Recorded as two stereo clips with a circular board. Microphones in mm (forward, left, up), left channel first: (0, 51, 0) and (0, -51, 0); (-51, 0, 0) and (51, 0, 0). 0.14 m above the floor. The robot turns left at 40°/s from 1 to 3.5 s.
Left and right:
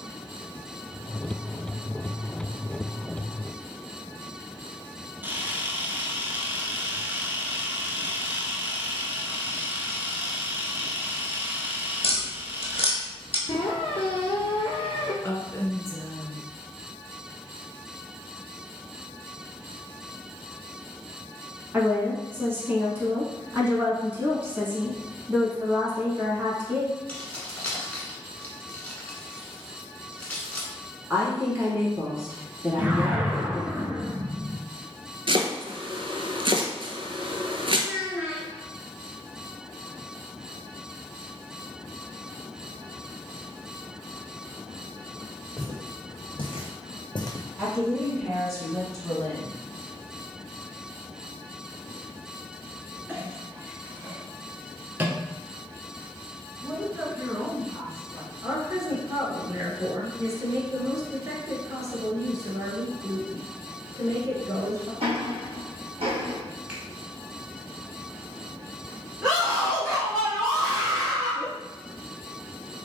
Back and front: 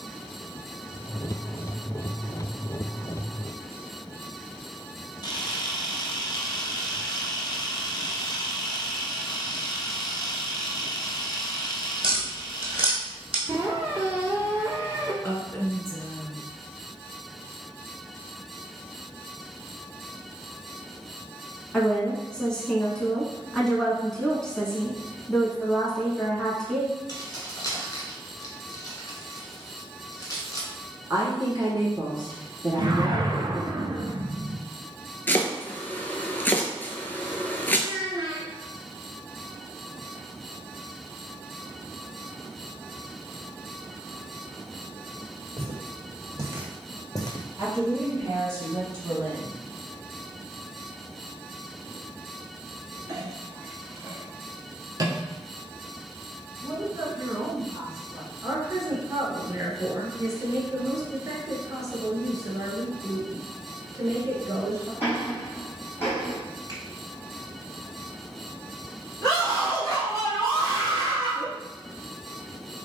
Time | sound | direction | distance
5.2 | a camera shutter | 155° right | 0.7 m
12.0 | tapping | 80° left | 1.5 m
13.5 | a squeak | 70° left | 1.1 m
15.2 | a woman speaking | 135° left | 1.4 m
21.7 | a woman speaking | 110° right | 1.3 m
27.1 | keys jangling | 160° left | 1.1 m
31.1 | a woman speaking | 20° right | 1.2 m
32.8 | a whoosh | 20° right | 0.6 m
35.3 | chopping | 110° right | 0.6 m
37.8 | a child speaking | 15° right | 1.0 m
45.6 | footsteps | 30° left | 1.3 m
47.6 | a woman speaking | straight ahead | 1.5 m
53.1 | a clink | 30° right | 1.0 m
56.6 | a woman speaking | 10° right | 1.6 m
58.4 | a woman speaking | 45° right | 1.5 m
65.0 | ticking | 110° right | 1.4 m
66.7 | a finger snap | 25° right | 1.1 m
69.2 | a scream | 130° right | 1.9 m